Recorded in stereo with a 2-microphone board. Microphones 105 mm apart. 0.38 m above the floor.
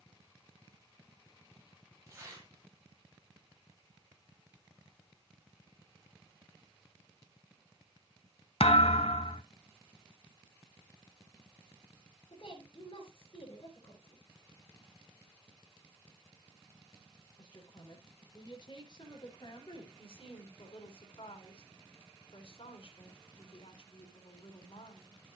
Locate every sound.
2.1 s tearing paper: 30° right (ahead or behind), 6.5 m
8.6 s a thud: 75° left (ahead or behind), 0.5 m
12.3 s a woman speaking: 55° left (ahead or behind), 6.5 m
17.4 s a woman speaking: 45° left (ahead or behind), 6 m
20.0 s a woman speaking: 70° left (ahead or behind), 3 m